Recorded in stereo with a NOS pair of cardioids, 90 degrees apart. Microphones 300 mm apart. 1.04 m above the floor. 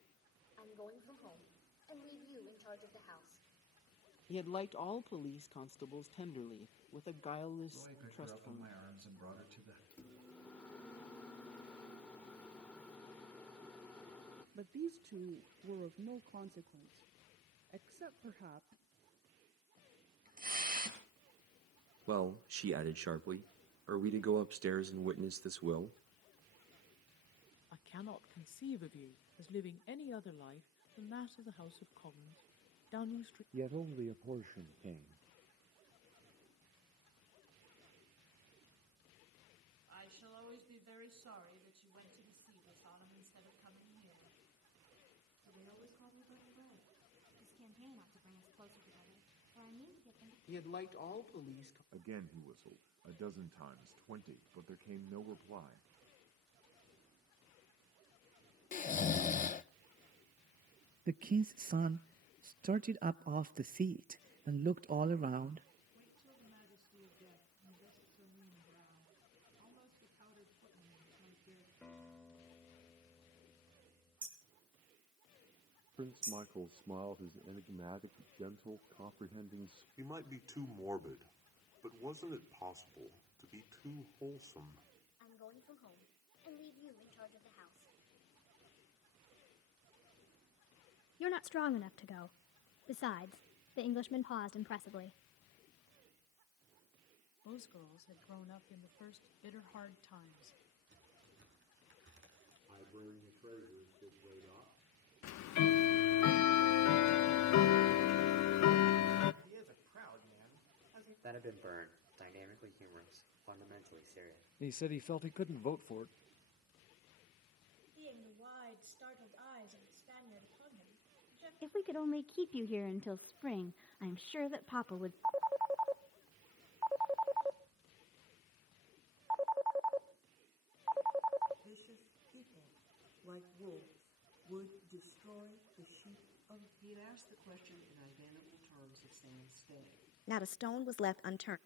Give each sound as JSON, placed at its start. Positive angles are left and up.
{"t": 0.6, "sound": "a woman speaking", "azimuth_deg": 10, "distance_m": 4.5}
{"t": 4.3, "sound": "a man speaking", "azimuth_deg": 20, "distance_m": 0.6}
{"t": 7.7, "sound": "a man speaking", "azimuth_deg": -60, "distance_m": 6.5}
{"t": 9.9, "sound": "a microwave", "azimuth_deg": 5, "distance_m": 3.0}
{"t": 14.6, "sound": "a woman speaking", "azimuth_deg": -35, "distance_m": 0.5}
{"t": 18.7, "sound": "a splash", "azimuth_deg": -30, "distance_m": 5.5}
{"t": 22.1, "sound": "a man speaking", "azimuth_deg": -50, "distance_m": 0.7}
{"t": 27.7, "sound": "a woman speaking", "azimuth_deg": 40, "distance_m": 0.9}
{"t": 33.5, "sound": "a man speaking", "azimuth_deg": -25, "distance_m": 0.5}
{"t": 39.9, "sound": "a woman speaking", "azimuth_deg": -60, "distance_m": 6.0}
{"t": 45.4, "sound": "a woman speaking", "azimuth_deg": -60, "distance_m": 9.0}
{"t": 47.4, "sound": "a woman speaking", "azimuth_deg": -20, "distance_m": 7.5}
{"t": 50.5, "sound": "a man speaking", "azimuth_deg": 35, "distance_m": 3.0}
{"t": 51.9, "sound": "a man speaking", "azimuth_deg": -60, "distance_m": 0.8}
{"t": 58.7, "sound": "snoring", "azimuth_deg": 25, "distance_m": 0.9}
{"t": 61.1, "sound": "a man speaking", "azimuth_deg": -30, "distance_m": 0.5}
{"t": 65.9, "sound": "a woman speaking", "azimuth_deg": -25, "distance_m": 9.0}
{"t": 71.8, "sound": "a guitar", "azimuth_deg": 0, "distance_m": 5.5}
{"t": 74.2, "sound": "hammering", "azimuth_deg": -40, "distance_m": 8.0}
{"t": 76.0, "sound": "a man speaking", "azimuth_deg": -15, "distance_m": 0.7}
{"t": 80.0, "sound": "a man speaking", "azimuth_deg": -10, "distance_m": 2.5}
{"t": 85.2, "sound": "a woman speaking", "azimuth_deg": 65, "distance_m": 2.5}
{"t": 91.2, "sound": "a woman speaking", "azimuth_deg": 45, "distance_m": 0.5}
{"t": 97.5, "sound": "a woman speaking", "azimuth_deg": 70, "distance_m": 1.5}
{"t": 100.9, "sound": "a crack", "azimuth_deg": -40, "distance_m": 8.5}
{"t": 102.7, "sound": "a man speaking", "azimuth_deg": -20, "distance_m": 9.0}
{"t": 105.2, "sound": "ticking", "azimuth_deg": 65, "distance_m": 1.1}
{"t": 109.4, "sound": "a man speaking", "azimuth_deg": -60, "distance_m": 4.5}
{"t": 111.2, "sound": "a man speaking", "azimuth_deg": -35, "distance_m": 2.5}
{"t": 114.6, "sound": "a man speaking", "azimuth_deg": 30, "distance_m": 0.6}
{"t": 118.0, "sound": "a woman speaking", "azimuth_deg": -40, "distance_m": 5.0}
{"t": 121.6, "sound": "a woman speaking", "azimuth_deg": 5, "distance_m": 0.7}
{"t": 125.2, "sound": "a phone ringing", "azimuth_deg": -10, "distance_m": 0.9}
{"t": 131.6, "sound": "a woman speaking", "azimuth_deg": -10, "distance_m": 5.5}
{"t": 136.8, "sound": "a woman speaking", "azimuth_deg": -55, "distance_m": 6.5}
{"t": 140.3, "sound": "a woman speaking", "azimuth_deg": 40, "distance_m": 0.5}